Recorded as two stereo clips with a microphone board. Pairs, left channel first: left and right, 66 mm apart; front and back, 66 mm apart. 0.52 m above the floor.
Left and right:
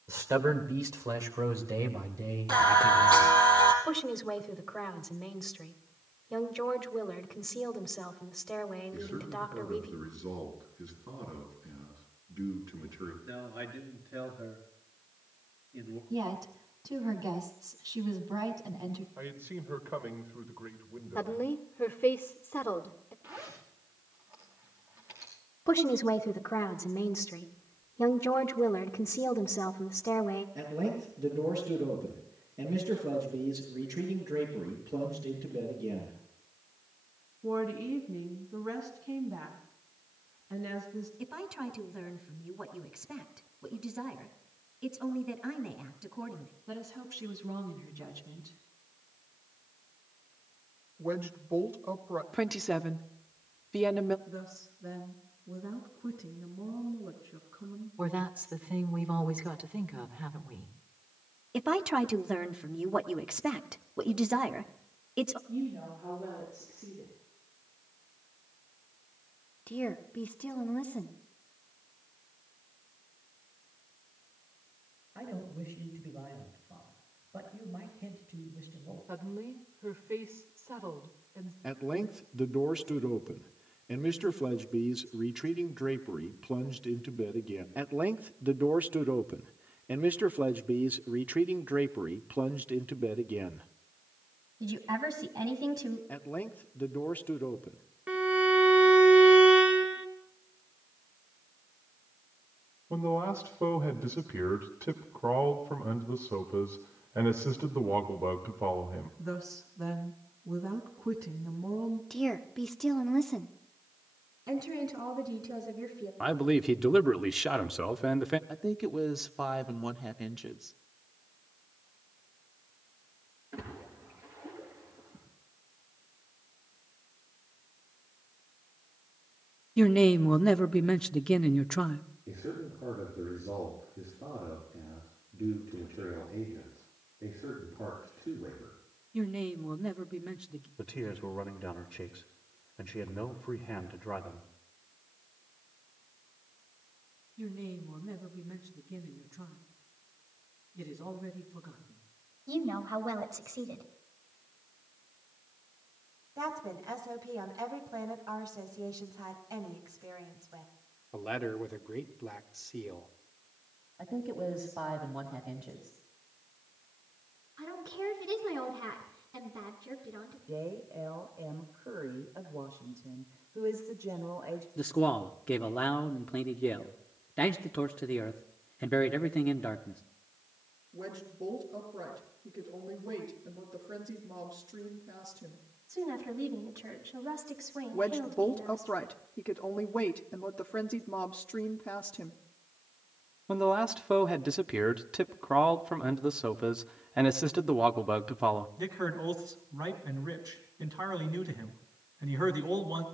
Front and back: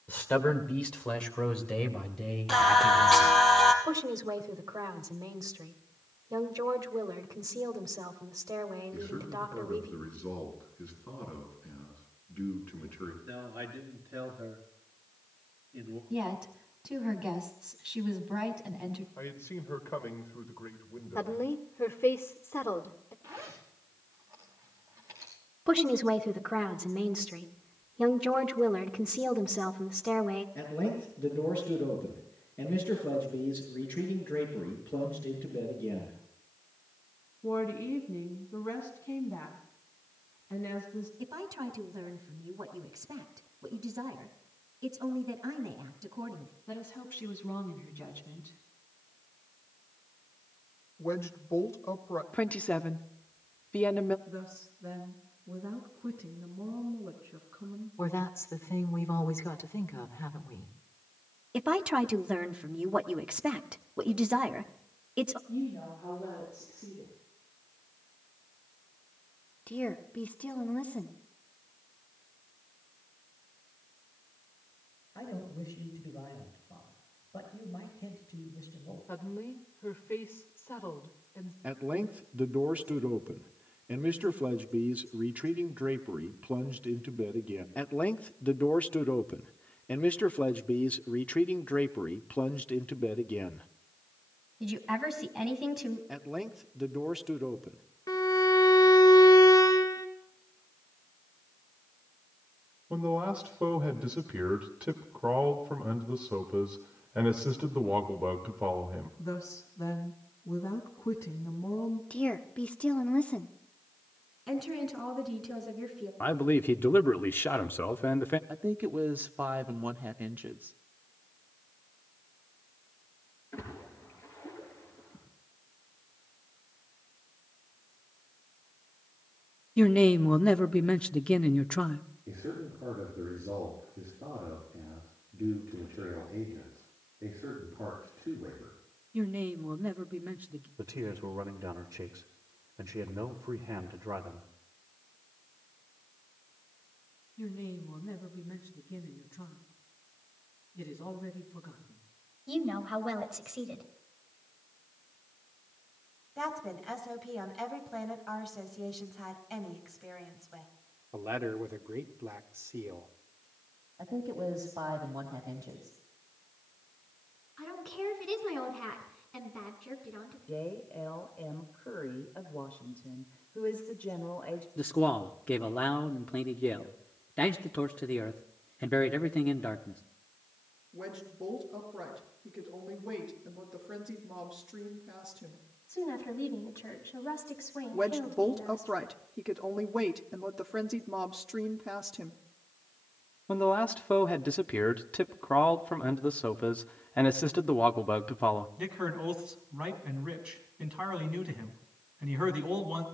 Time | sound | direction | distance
0.1 | a man speaking | 55° right | 2.5 m
2.5 | singing | 90° right | 3.5 m
3.8 | a woman speaking | 175° left | 2 m
8.9 | a man speaking | 65° right | 7 m
13.2 | a man speaking | 125° right | 8.5 m
16.1 | a woman speaking | 105° right | 4.5 m
19.2 | a man speaking | 45° right | 2 m
21.1 | a woman speaking | 35° left | 1.5 m
23.2 | a zipper | 135° right | 6 m
25.7 | a woman speaking | 105° left | 1.6 m
30.6 | a man speaking | 65° right | 8 m
37.4 | a woman speaking | 60° right | 5.5 m
41.2 | a woman speaking | 165° right | 3 m
46.7 | a woman speaking | 60° right | 5 m
51.0 | a woman speaking | 40° right | 1.9 m
52.3 | a woman speaking | 5° right | 0.7 m
54.3 | a woman speaking | 125° right | 5.5 m
58.0 | a woman speaking | 30° right | 1.7 m
61.5 | a woman speaking | 135° right | 0.9 m
65.5 | a woman speaking | 55° right | 10 m
69.7 | a woman speaking | 45° left | 1.2 m
75.2 | a man speaking | 40° right | 7 m
79.1 | a woman speaking | 50° right | 1.8 m
81.6 | a man speaking | 160° right | 1.3 m
87.8 | a man speaking | 50° right | 0.7 m
94.6 | a woman speaking | 95° right | 3.5 m
96.1 | a man speaking | 95° left | 1.1 m
98.1 | a violin | 20° right | 1.3 m
102.9 | a man speaking | 115° right | 2 m
109.2 | a woman speaking | 50° right | 3.5 m
112.1 | a woman speaking | 10° left | 1.0 m
114.5 | a woman speaking | 90° right | 6 m
116.2 | a man speaking | 10° right | 0.9 m
118.5 | a woman speaking | 170° right | 0.9 m
123.5 | a splash | 55° right | 5.5 m
129.8 | a man speaking | 30° left | 0.6 m
132.3 | a man speaking | 125° right | 9.5 m
139.1 | a man speaking | 150° right | 0.8 m
140.8 | a man speaking | 175° right | 1.6 m
147.4 | a man speaking | 55° right | 4.5 m
152.5 | a woman speaking | 100° right | 3 m
156.4 | a woman speaking | 90° right | 4 m
161.1 | a man speaking | straight behind | 1.3 m
164.0 | a woman speaking | 150° right | 3.5 m
167.6 | a woman speaking | 85° right | 6.5 m
170.5 | a woman speaking | 65° right | 1.7 m
174.8 | a man speaking | 40° left | 0.9 m
180.9 | a woman speaking | 100° right | 8 m
185.9 | a woman speaking | 50° right | 4.5 m
187.9 | a woman speaking | 100° left | 0.9 m
193.5 | a man speaking | 30° right | 0.8 m
198.8 | a man speaking | 105° right | 4 m